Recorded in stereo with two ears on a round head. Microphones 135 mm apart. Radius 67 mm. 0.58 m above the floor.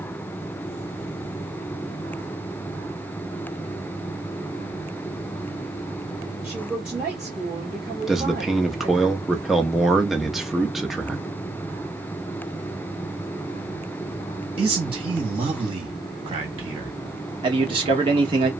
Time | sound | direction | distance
6.4 | a woman speaking | 5° right (ahead or behind) | 1.1 m
8.1 | a man speaking | centre (ahead or behind) | 0.6 m
14.6 | a man speaking | 35° right (ahead or behind) | 1.5 m
17.4 | a man speaking | 35° right (ahead or behind) | 1.1 m